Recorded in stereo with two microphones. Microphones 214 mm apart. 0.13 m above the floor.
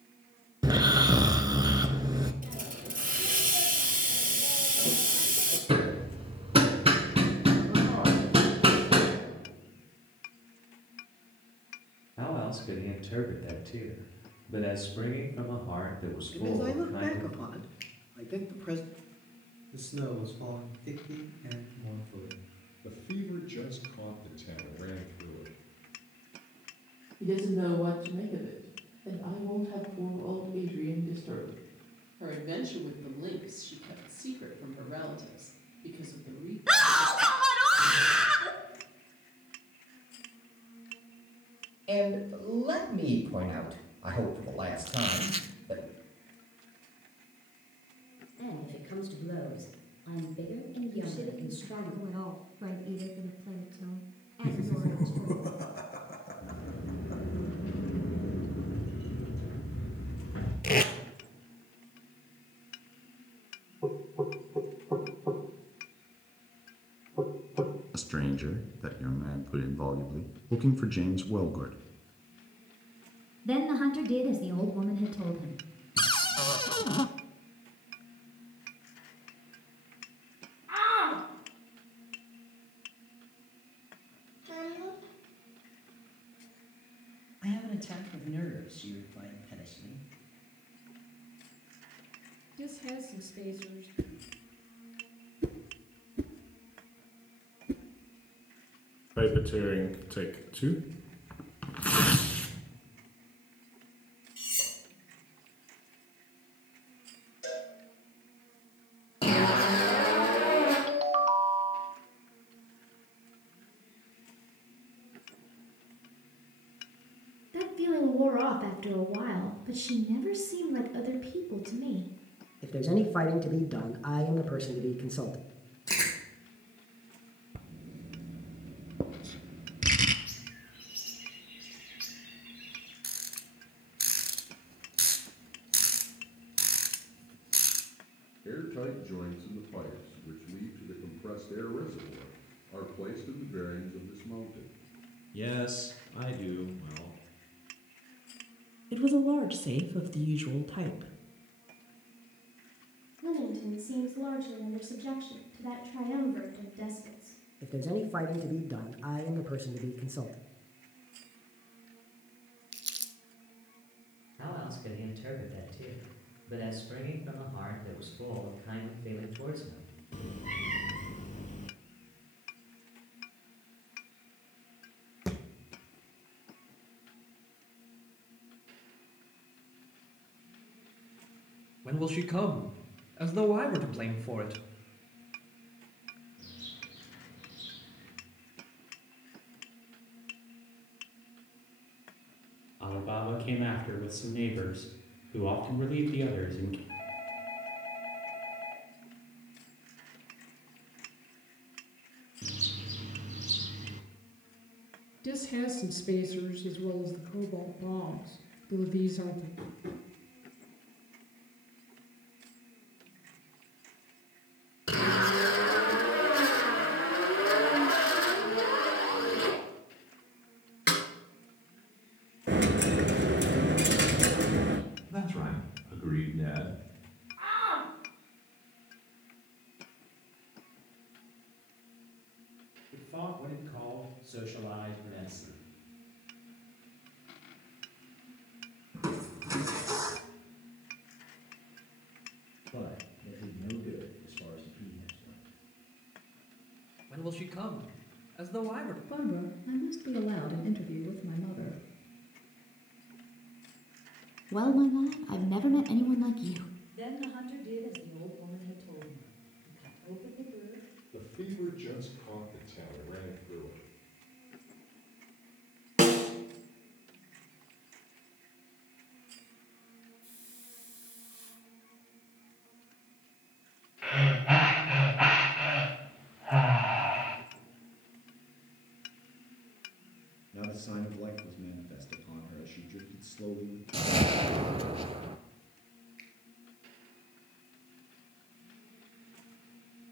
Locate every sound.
0.6 s snoring: 20° right (ahead or behind), 0.8 m
2.4 s a hiss: 40° right (ahead or behind), 1.6 m
5.7 s hammering: 25° right (ahead or behind), 1.3 m
12.2 s a man speaking: 20° left (ahead or behind), 3.5 m
16.3 s a man speaking: 5° left (ahead or behind), 3 m
17.8 s a finger snap: 45° left (ahead or behind), 1.2 m
19.7 s a man speaking: 70° right (ahead or behind), 4 m
22.8 s a man speaking: 55° left (ahead or behind), 3.5 m
27.2 s a woman speaking: 10° right (ahead or behind), 5.5 m
32.2 s a woman speaking: 40° right (ahead or behind), 5 m
36.7 s a scream: 5° right (ahead or behind), 1.4 m
41.9 s a man speaking: 30° right (ahead or behind), 5.5 m
44.9 s a squeak: 30° right (ahead or behind), 0.6 m
48.4 s a woman speaking: 60° left (ahead or behind), 5.5 m
50.9 s a woman speaking: 25° right (ahead or behind), 1.4 m
54.4 s laughter: 45° left (ahead or behind), 1.8 m
56.4 s a sliding door: 80° left, 2.5 m
60.6 s tape being pulled: 45° left (ahead or behind), 0.9 m
63.8 s knocking: 15° right (ahead or behind), 1.9 m
67.9 s a man speaking: centre (ahead or behind), 1.0 m
73.5 s a woman speaking: 5° right (ahead or behind), 2.0 m
76.0 s a cupboard door: 25° left (ahead or behind), 0.6 m
80.7 s a shout: 25° right (ahead or behind), 4.5 m
84.4 s a child speaking: 30° right (ahead or behind), 3.5 m
87.4 s a man speaking: 5° left (ahead or behind), 3.5 m
92.6 s a woman speaking: 40° right (ahead or behind), 2.5 m
94.0 s a whoosh: 50° right (ahead or behind), 0.7 m
99.2 s tearing paper: 5° left (ahead or behind), 1.3 m
104.4 s cutlery clinking: 70° left (ahead or behind), 1.9 m
107.4 s a cowbell: 65° left (ahead or behind), 5 m
109.2 s a zipper: 25° left (ahead or behind), 5.5 m
110.9 s a ringtone: 30° right (ahead or behind), 0.7 m
117.5 s a woman speaking: 60° right (ahead or behind), 2.5 m
122.6 s a man speaking: 5° left (ahead or behind), 1.7 m
125.9 s chewing: 15° left (ahead or behind), 3.5 m
127.5 s writing: 35° right (ahead or behind), 0.7 m
130.2 s a bird: 5° right (ahead or behind), 3 m
133.0 s a rattle: 45° right (ahead or behind), 0.9 m
138.4 s a man speaking: 15° left (ahead or behind), 2.5 m
145.3 s a man speaking: 40° left (ahead or behind), 1.4 m
148.9 s a woman speaking: 30° right (ahead or behind), 1.4 m
153.2 s a woman speaking: 65° right (ahead or behind), 3.5 m
157.6 s a man speaking: 10° right (ahead or behind), 1.3 m
162.7 s crumpling: 55° right (ahead or behind), 0.8 m
164.4 s a man speaking: 70° right (ahead or behind), 6 m
170.1 s a cat meowing: 35° left (ahead or behind), 0.6 m
175.3 s a thud: centre (ahead or behind), 1.4 m
181.8 s a man speaking: 5° right (ahead or behind), 2.5 m
186.4 s a bird: 60° right (ahead or behind), 5 m
192.8 s a man speaking: 35° left (ahead or behind), 4 m
196.9 s a doorbell: 20° left (ahead or behind), 2 m
202.4 s a bird: 35° right (ahead or behind), 1.0 m
205.2 s a woman speaking: 40° left (ahead or behind), 1.9 m
209.6 s tapping: 50° right (ahead or behind), 5 m
214.9 s a zipper: 75° left (ahead or behind), 6 m
220.9 s a snare drum: 50° left (ahead or behind), 2.0 m
222.5 s a dropped coin: 55° right (ahead or behind), 0.8 m
225.1 s a man speaking: 5° right (ahead or behind), 7 m
227.4 s a shout: 25° right (ahead or behind), 5.5 m
232.9 s a man speaking: 50° right (ahead or behind), 5.5 m
238.9 s crushing: 15° right (ahead or behind), 1.4 m
242.7 s a man speaking: 35° left (ahead or behind), 5 m
247.1 s a man speaking: centre (ahead or behind), 2.5 m
249.1 s a woman speaking: 35° left (ahead or behind), 2.0 m
254.5 s a woman speaking: 20° left (ahead or behind), 1.1 m
256.9 s a woman speaking: 65° right (ahead or behind), 5 m
261.1 s a man speaking: 25° left (ahead or behind), 6.5 m
266.0 s a snare drum: 35° right (ahead or behind), 1.5 m
270.2 s a hiss: 85° right, 7 m
274.0 s breathing: 5° right (ahead or behind), 3 m
280.5 s a man speaking: 35° left (ahead or behind), 2.5 m
283.9 s a whoosh: 25° right (ahead or behind), 0.7 m
286.2 s a finger snap: 40° right (ahead or behind), 2.0 m